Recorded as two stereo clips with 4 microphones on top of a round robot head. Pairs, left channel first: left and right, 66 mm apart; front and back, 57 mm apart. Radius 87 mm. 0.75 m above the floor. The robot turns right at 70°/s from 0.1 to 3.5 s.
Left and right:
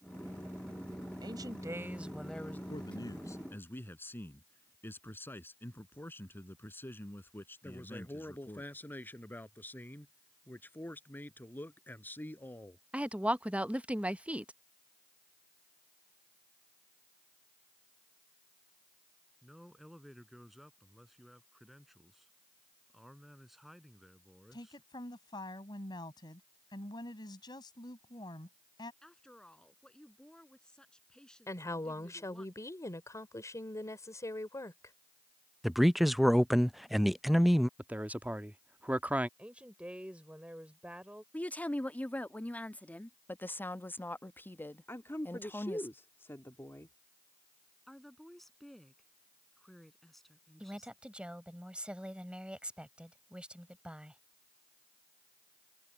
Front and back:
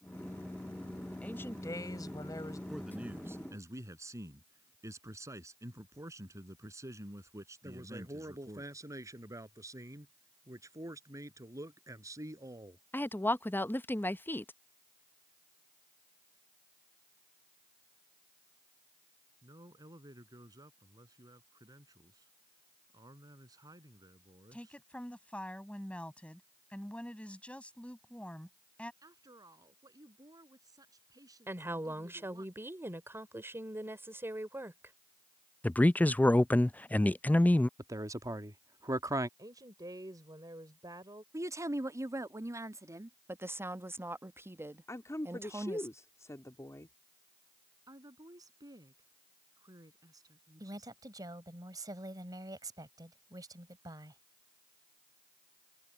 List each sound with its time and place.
1.2 s a woman speaking: 70° right; by 2.6 s 25° left
2.7 s a man speaking: 90° left; by 8.6 s 145° left
7.6 s a man speaking: 150° left
12.9 s a woman speaking: 30° right
19.4 s a man speaking: 175° right
24.5 s a woman speaking: 70° left
29.0 s a woman speaking: 170° left
31.5 s a woman speaking: 130° left
35.6 s a man speaking: 5° right
37.8 s a man speaking: 155° right
39.4 s a woman speaking: 165° right
41.3 s a woman speaking: 155° left
43.3 s a woman speaking: 145° left
44.9 s a woman speaking: 30° left
47.9 s a woman speaking: 175° left
50.6 s a woman speaking: 165° right